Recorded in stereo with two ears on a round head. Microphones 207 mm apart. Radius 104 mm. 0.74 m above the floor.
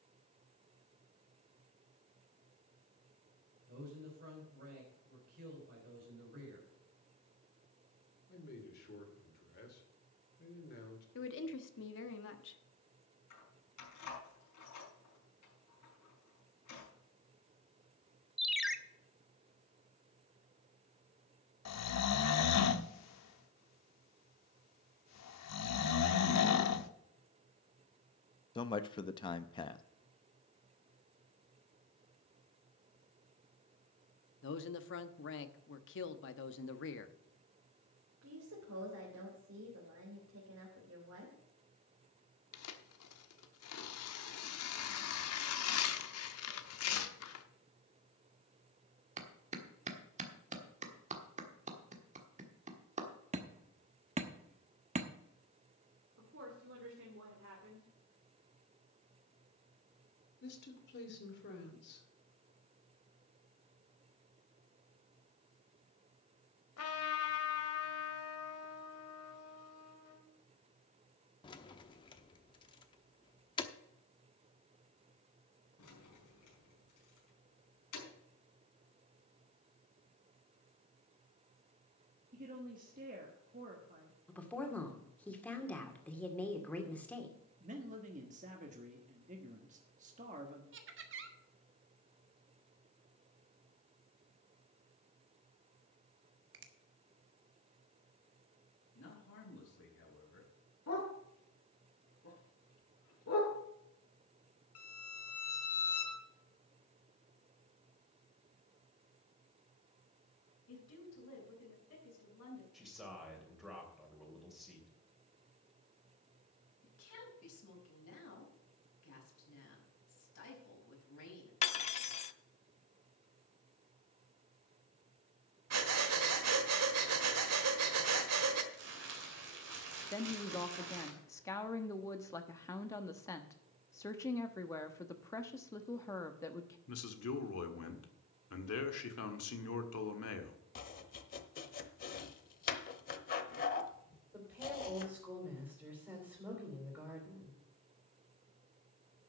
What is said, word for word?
Those in the front rank were killed by those in the rear. I made a short address and announced it would interest me very much. So much for the time passed. Those in the front rank were killed by those in the rear. Do you suppose I don't see the line you've taken up with your wife? Of course, you understand what had happened? This took place in France. He could only stare, horrified. But before long, he found out that he had made a great mistake. Men living in savagery and ignorance starve of... Not harmlessly, however. Is doomed to live within the thickest of London. She sighed and dropped onto a little seat. You can't be smoking now, gasped Nan, stifled with rain. Then he was off again, scouring the woods like a hound on the scent, searching everywhere for the precious little herb that would... Missus Gilroy went, and there she found Signor Tolomeo. The pale old schoolmaster sat smoking in the garden.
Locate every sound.
3.7 s a man speaking: 45° right (ahead or behind), 3.5 m
8.3 s a man speaking: 45° left (ahead or behind), 2.5 m
11.2 s a woman speaking: 60° left (ahead or behind), 1.3 m
13.3 s keys jangling: 85° left, 5.5 m
18.4 s a ringtone: centre (ahead or behind), 0.8 m
21.6 s snoring: 85° left, 0.9 m
28.6 s a man speaking: 20° left (ahead or behind), 0.5 m
34.4 s a man speaking: 55° left (ahead or behind), 0.9 m
38.2 s a woman speaking: 70° right (ahead or behind), 3.5 m
42.5 s tearing paper: 75° left (ahead or behind), 1.2 m
49.2 s a clap: 35° right (ahead or behind), 1.5 m
53.3 s hammering: 30° right (ahead or behind), 1.0 m
56.2 s a woman speaking: 60° right (ahead or behind), 2.5 m
60.4 s a woman speaking: 50° left (ahead or behind), 2.5 m
66.8 s a trumpet: 70° left (ahead or behind), 2.5 m
71.4 s keys jangling: 20° left (ahead or behind), 0.9 m
75.8 s keys jangling: 75° left (ahead or behind), 5 m
82.3 s a woman speaking: 40° right (ahead or behind), 1.6 m
84.3 s a woman speaking: 5° left (ahead or behind), 1.9 m
87.6 s a man speaking: 35° right (ahead or behind), 1.4 m
90.7 s laughter: 60° right (ahead or behind), 1.5 m
96.5 s a finger snap: 55° right (ahead or behind), 1.3 m
99.0 s a man speaking: 60° left (ahead or behind), 5 m
100.9 s a dog barking: 70° left (ahead or behind), 5.5 m
104.8 s a violin: 70° left (ahead or behind), 4 m
110.7 s a woman speaking: 85° left, 5.5 m
112.7 s a man speaking: centre (ahead or behind), 3 m
116.8 s a woman speaking: 65° left (ahead or behind), 5 m
121.6 s cutlery clinking: 30° left (ahead or behind), 0.6 m
125.7 s breathing: 85° right, 1.4 m
128.7 s crumpling: 55° right (ahead or behind), 3 m
130.1 s a woman speaking: 15° left (ahead or behind), 1.1 m
136.9 s a man speaking: 70° left (ahead or behind), 1.7 m
140.8 s chopping: 40° left (ahead or behind), 0.9 m
144.3 s a woman speaking: 10° right (ahead or behind), 3.5 m